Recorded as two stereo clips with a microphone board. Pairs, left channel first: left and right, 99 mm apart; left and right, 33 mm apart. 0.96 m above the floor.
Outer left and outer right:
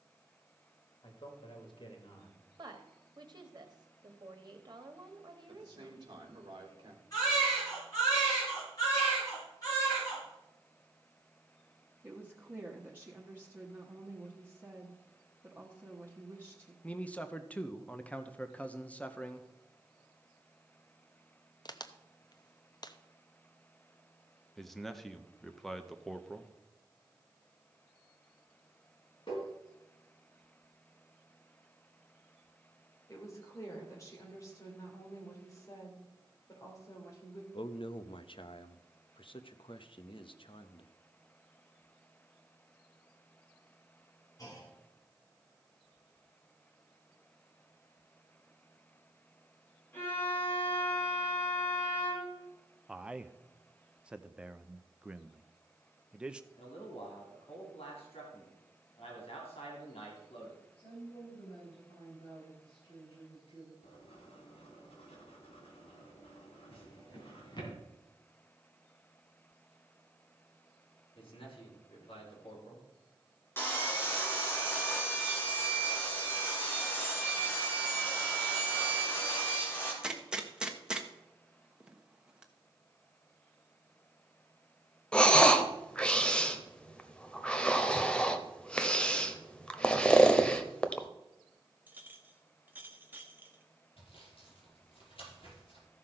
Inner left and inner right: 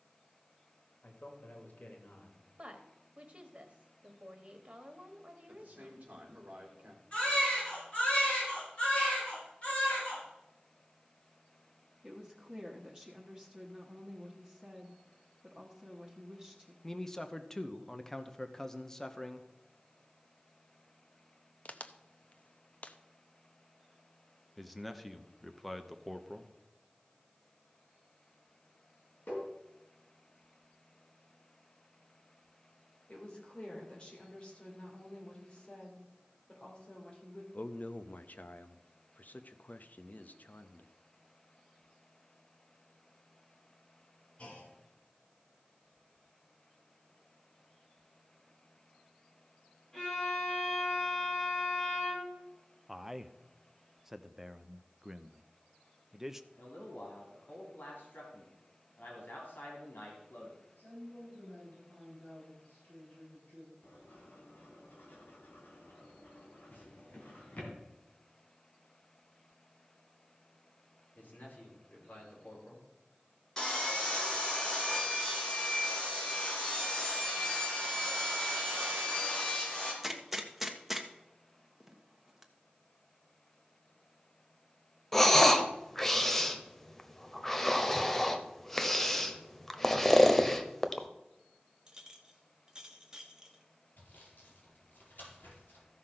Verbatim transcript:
I felt that I was getting on. But, which is this? The forty-eight dollar one or the original? At the same time arrived Ken. It was clear that she understood not only what he said, but also what he wished to. Mimi suffered too, on account of her cousin's suffering. His nephew, replied the corporal. It was clear that she understood not only what he said, but also what he wished. Oh no, my child, for such a question is childish. Aye, said the Baron grimly. It is. In a little while, a cold blast struck me, and I was outside in the night floating. Send one of the men to find out if the stranger has driven. His nephew, replied the corporal.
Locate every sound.
1.0 s a man speaking: 55° left (ahead or behind), 1.8 m
2.6 s a woman speaking: 40° right (ahead or behind), 1.3 m
5.5 s a man speaking: 45° right (ahead or behind), 3 m
7.1 s a baby crying: 35° left (ahead or behind), 7 m
12.0 s a woman speaking: 20° right (ahead or behind), 1.1 m
16.8 s a man speaking: 15° left (ahead or behind), 0.8 m
21.6 s a crack: 45° left (ahead or behind), 0.7 m
24.6 s a man speaking: centre (ahead or behind), 0.8 m
29.3 s tapping: 50° left (ahead or behind), 5.5 m
33.1 s a woman speaking: 30° left (ahead or behind), 3 m
37.5 s a man speaking: 60° left (ahead or behind), 0.7 m
44.4 s a clunk: 35° left (ahead or behind), 2.5 m
49.9 s a violin: 20° left (ahead or behind), 3 m
52.9 s a man speaking: 10° right (ahead or behind), 0.5 m
56.6 s a man speaking: 75° left (ahead or behind), 3 m
60.8 s a woman speaking: 60° left (ahead or behind), 7 m
63.8 s writing: 80° left, 3 m
66.7 s a drawer: 45° left (ahead or behind), 3 m
71.2 s a man speaking: 60° left (ahead or behind), 4 m
73.6 s sawing: 20° left (ahead or behind), 3 m
80.0 s a gunshot: 10° right (ahead or behind), 1.1 m
85.1 s breathing: 10° left (ahead or behind), 0.8 m
91.9 s a clink: 20° right (ahead or behind), 1.2 m
94.0 s sawing: 60° left (ahead or behind), 5 m